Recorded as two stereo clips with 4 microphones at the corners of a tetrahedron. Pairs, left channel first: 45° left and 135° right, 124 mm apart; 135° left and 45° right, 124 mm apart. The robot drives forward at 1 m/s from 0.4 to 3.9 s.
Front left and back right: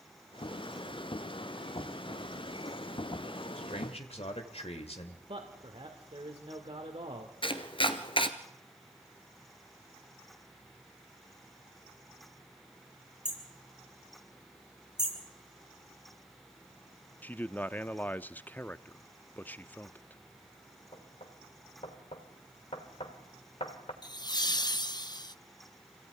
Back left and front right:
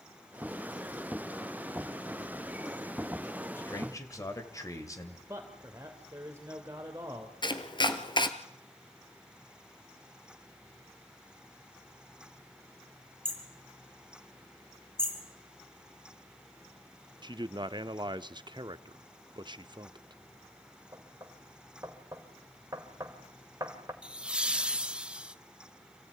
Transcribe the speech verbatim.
Strange exotic trees and... But perhaps there is no God at all. She did not analyze his character, but she felt it.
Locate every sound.
3.6 s a man speaking: 65° left, 2.5 m; by 5.2 s 75° left, 2 m
5.3 s a man speaking: 110° right, 2.5 m
7.4 s chopping: 85° left, 1.6 m
13.2 s hammering: 140° right, 6.5 m
17.2 s a man speaking: 25° right, 0.7 m
20.9 s knocking: 15° left, 2.0 m
24.0 s laughter: 30° left, 0.6 m